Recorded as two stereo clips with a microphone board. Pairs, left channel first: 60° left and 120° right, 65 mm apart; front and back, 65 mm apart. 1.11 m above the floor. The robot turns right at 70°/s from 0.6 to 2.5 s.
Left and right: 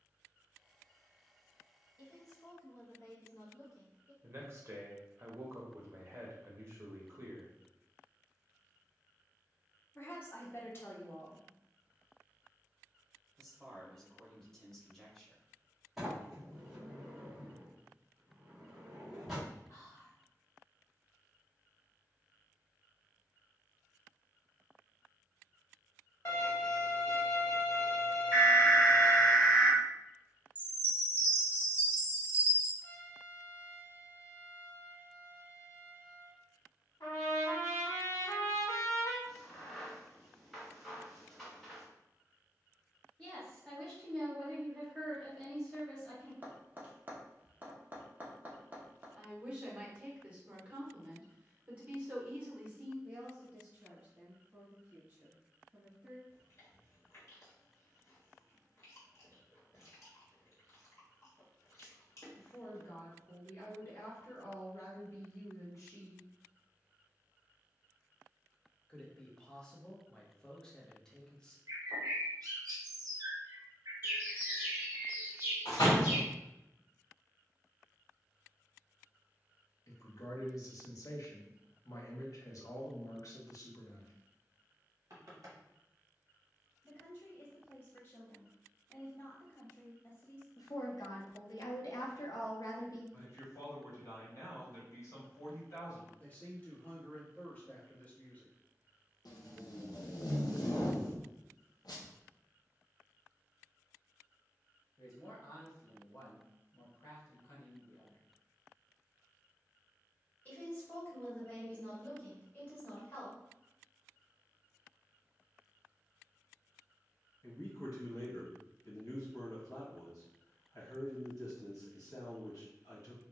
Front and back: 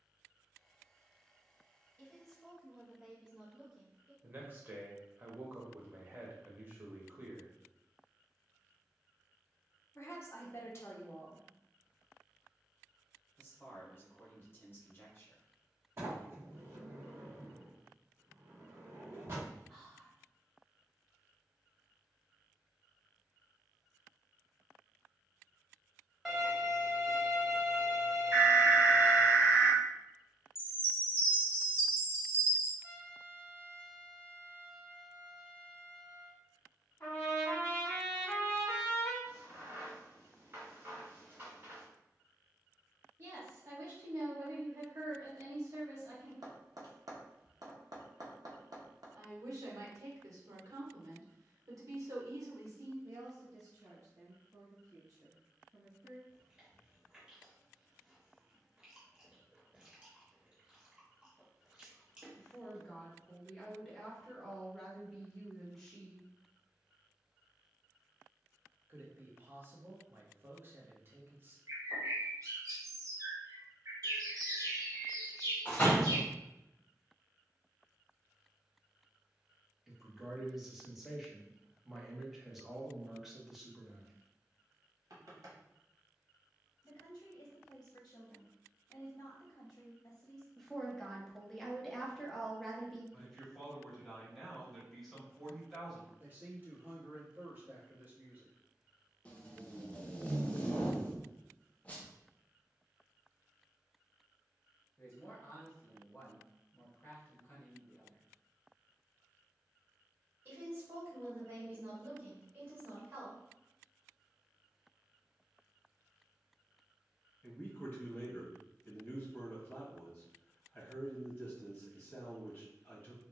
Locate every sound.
2.0 s a woman speaking: 65° left, 1.1 m; by 4.1 s 105° left, 1.1 m
4.2 s a man speaking: 140° right, 0.7 m
9.9 s a woman speaking: 25° left, 0.5 m
13.4 s a man speaking: 20° right, 0.8 m
16.0 s a sliding door: 150° left, 1.0 m
19.7 s whispering: 90° left, 0.7 m
26.2 s a violin: 90° left, 1.3 m
28.3 s an alarm: 170° right, 1.4 m
30.6 s a chime: 60° right, 0.6 m
32.8 s a trumpet: 125° left, 0.9 m
37.0 s a trumpet: 50° left, 1.3 m
39.2 s a crack: 145° left, 0.9 m
43.2 s a woman speaking: 135° left, 0.9 m
46.4 s tapping: 175° left, 0.6 m
49.1 s a woman speaking: 170° left, 1.1 m
53.0 s a woman speaking: straight behind, 1.3 m
56.3 s chewing: 105° left, 1.1 m
62.4 s a woman speaking: 85° left, 1.1 m
68.9 s a man speaking: 135° left, 0.7 m
71.7 s a bird: 145° right, 0.6 m
74.0 s a bird: straight behind, 1.2 m
75.7 s a door slam: 65° left, 1.1 m
79.9 s a man speaking: 90° left, 0.7 m
85.1 s knocking: 155° right, 0.8 m
86.8 s a woman speaking: 15° left, 0.7 m
90.6 s a woman speaking: 85° left, 0.7 m
93.1 s a man speaking: 90° left, 1.2 m
96.2 s a man speaking: 125° left, 1.0 m
99.2 s tape being pulled: 65° left, 0.5 m
105.0 s a man speaking: 45° left, 1.3 m
110.5 s a woman speaking: 125° left, 1.4 m
117.4 s a man speaking: 55° left, 1.3 m